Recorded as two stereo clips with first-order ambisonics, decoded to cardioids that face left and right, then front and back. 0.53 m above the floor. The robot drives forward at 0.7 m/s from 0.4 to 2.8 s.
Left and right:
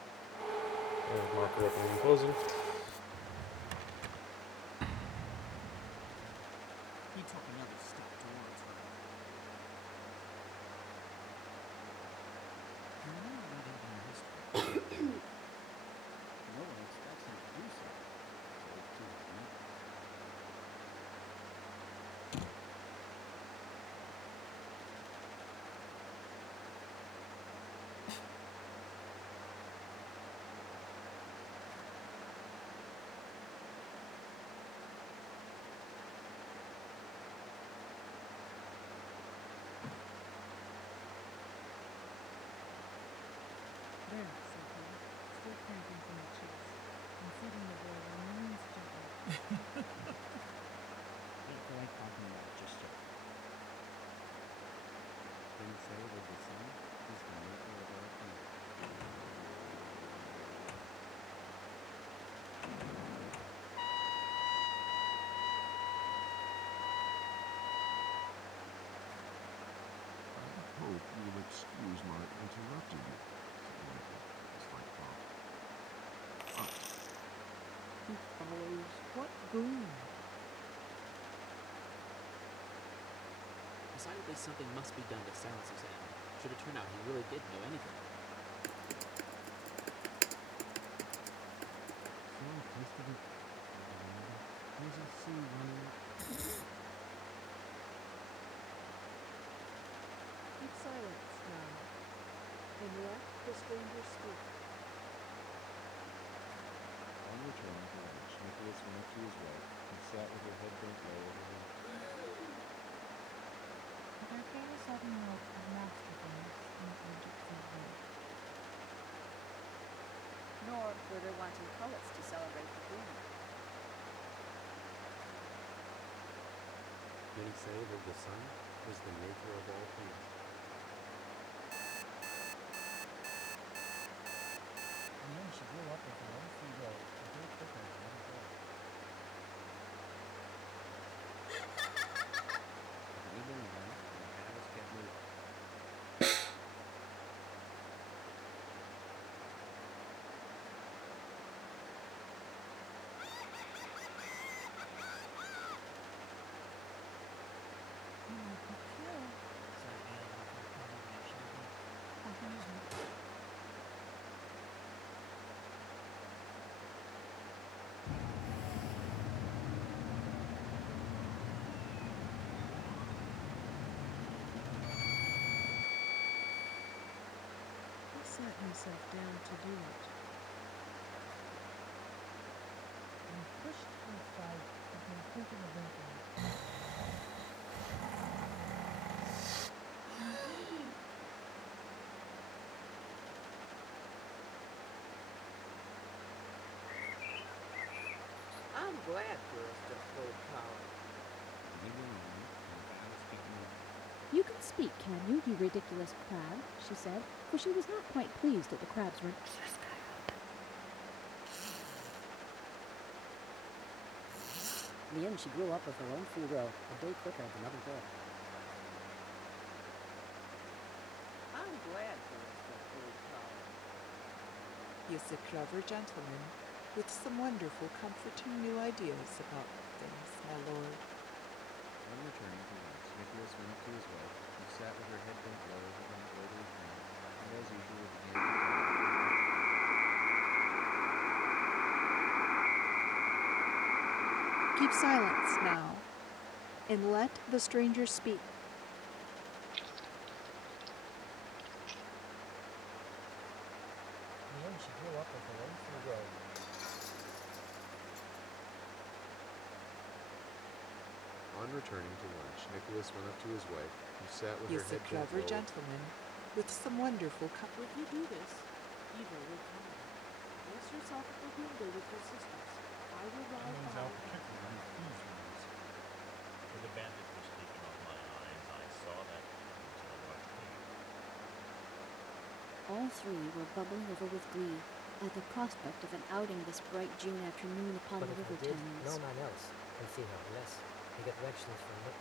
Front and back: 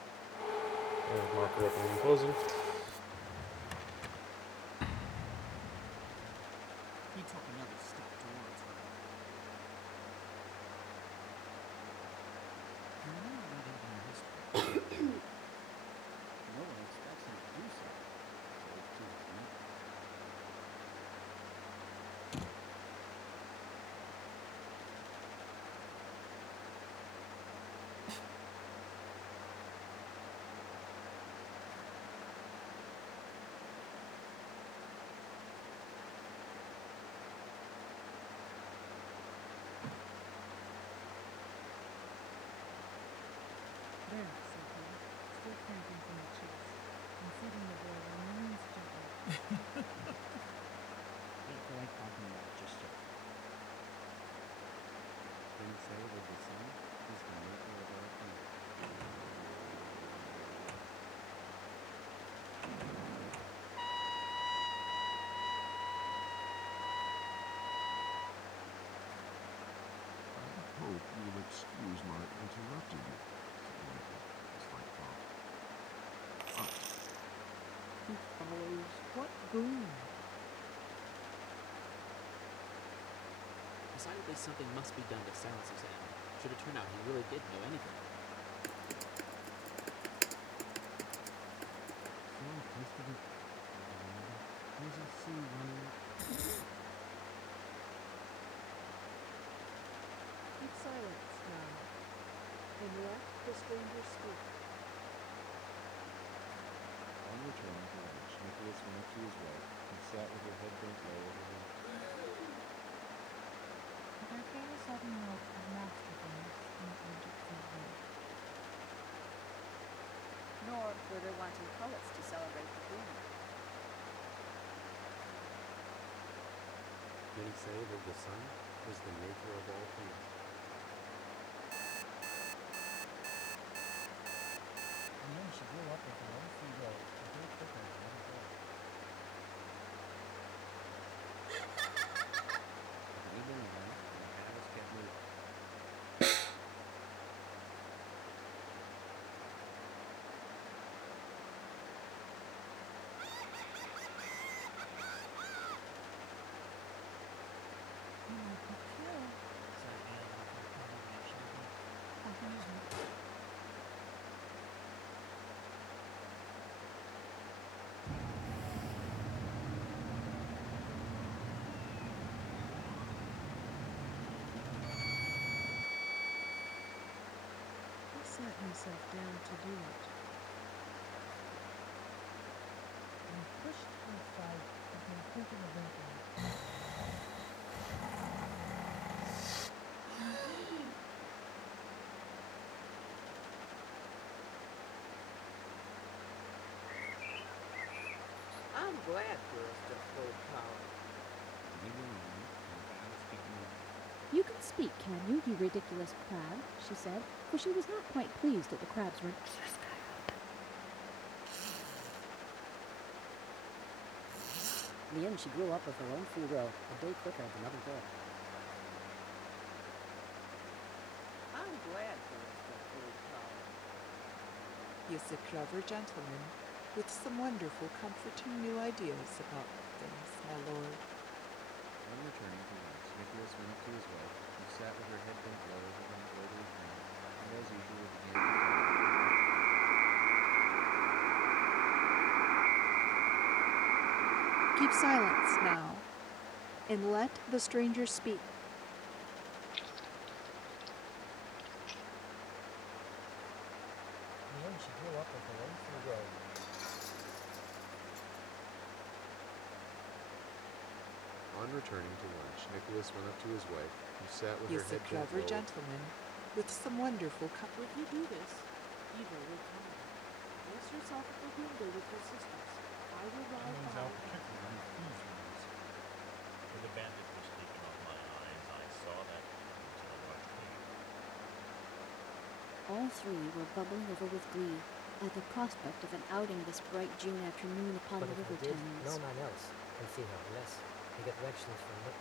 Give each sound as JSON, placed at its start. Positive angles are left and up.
{"t": 1.1, "sound": "writing", "azimuth_deg": 45}
{"t": 3.1, "sound": "a drawer", "azimuth_deg": -80}
{"t": 4.8, "sound": "an explosion", "azimuth_deg": -40}
{"t": 7.2, "sound": "a man speaking", "azimuth_deg": 105}
{"t": 13.0, "sound": "a man speaking", "azimuth_deg": 40}
{"t": 14.5, "sound": "a cough", "azimuth_deg": -155}
{"t": 16.5, "sound": "a man speaking", "azimuth_deg": 140}
{"t": 22.3, "sound": "a door slam", "azimuth_deg": 70}
{"t": 28.1, "sound": "a snare drum", "azimuth_deg": 115}
{"t": 39.8, "sound": "a thud", "azimuth_deg": 165}
{"t": 44.1, "sound": "a woman speaking", "azimuth_deg": 140}
{"t": 49.2, "sound": "a giggle", "azimuth_deg": -40}
{"t": 51.5, "sound": "a man speaking", "azimuth_deg": 75}
{"t": 55.6, "sound": "a man speaking", "azimuth_deg": 150}
{"t": 58.8, "sound": "a sliding door", "azimuth_deg": 135}
{"t": 63.8, "sound": "a trumpet", "azimuth_deg": 80}
{"t": 70.3, "sound": "a man speaking", "azimuth_deg": -55}
{"t": 76.4, "sound": "a dropped coin", "azimuth_deg": 175}
{"t": 78.1, "sound": "a woman speaking", "azimuth_deg": -35}
{"t": 83.9, "sound": "a man speaking", "azimuth_deg": -10}
{"t": 88.6, "sound": "typing on a keyboard", "azimuth_deg": -120}
{"t": 92.3, "sound": "a man speaking", "azimuth_deg": -80}
{"t": 96.1, "sound": "a zipper", "azimuth_deg": 5}
{"t": 100.6, "sound": "a woman speaking", "azimuth_deg": -150}
{"t": 107.2, "sound": "a man speaking", "azimuth_deg": 130}
{"t": 111.8, "sound": "breathing", "azimuth_deg": 15}
{"t": 114.2, "sound": "a woman speaking", "azimuth_deg": -100}
{"t": 120.6, "sound": "a woman speaking", "azimuth_deg": -85}
{"t": 127.3, "sound": "a man speaking", "azimuth_deg": -125}
{"t": 131.7, "sound": "an alarm clock", "azimuth_deg": -145}
{"t": 135.2, "sound": "a man speaking", "azimuth_deg": -25}
{"t": 141.5, "sound": "laughter", "azimuth_deg": 145}
{"t": 143.2, "sound": "a man speaking", "azimuth_deg": -175}
{"t": 146.2, "sound": "a snare drum", "azimuth_deg": -145}
{"t": 153.2, "sound": "laughter", "azimuth_deg": 150}
{"t": 158.3, "sound": "a man speaking", "azimuth_deg": -165}
{"t": 162.9, "sound": "a gunshot", "azimuth_deg": -15}
{"t": 168.1, "sound": "a siren", "azimuth_deg": 110}
{"t": 174.8, "sound": "a violin", "azimuth_deg": 90}
{"t": 178.1, "sound": "a woman speaking", "azimuth_deg": 80}
{"t": 183.3, "sound": "a woman speaking", "azimuth_deg": -25}
{"t": 186.4, "sound": "snoring", "azimuth_deg": -60}
{"t": 190.1, "sound": "breathing", "azimuth_deg": -150}
{"t": 196.7, "sound": "a bird", "azimuth_deg": 60}
{"t": 198.7, "sound": "a woman speaking", "azimuth_deg": -20}
{"t": 201.6, "sound": "a man speaking", "azimuth_deg": 70}
{"t": 204.3, "sound": "a woman speaking", "azimuth_deg": 105}
{"t": 209.4, "sound": "whispering", "azimuth_deg": -45}
{"t": 211.5, "sound": "a zipper", "azimuth_deg": -170}
{"t": 215.1, "sound": "a man speaking", "azimuth_deg": -160}
{"t": 221.5, "sound": "a woman speaking", "azimuth_deg": 60}
{"t": 225.1, "sound": "a woman speaking", "azimuth_deg": 65}
{"t": 232.0, "sound": "a man speaking", "azimuth_deg": 145}
{"t": 238.3, "sound": "a buzzer", "azimuth_deg": 165}
{"t": 244.8, "sound": "a woman speaking", "azimuth_deg": 80}
{"t": 249.7, "sound": "keys jangling", "azimuth_deg": -50}
{"t": 254.5, "sound": "a man speaking", "azimuth_deg": -40}
{"t": 256.6, "sound": "breaking glass", "azimuth_deg": 45}
{"t": 261.5, "sound": "a man speaking", "azimuth_deg": -175}
{"t": 264.7, "sound": "a woman speaking", "azimuth_deg": -115}
{"t": 267.8, "sound": "a woman speaking", "azimuth_deg": 155}
{"t": 273.6, "sound": "a man speaking", "azimuth_deg": -135}
{"t": 276.7, "sound": "a man speaking", "azimuth_deg": -165}
{"t": 282.9, "sound": "a woman speaking", "azimuth_deg": -25}
{"t": 288.2, "sound": "a man speaking", "azimuth_deg": 55}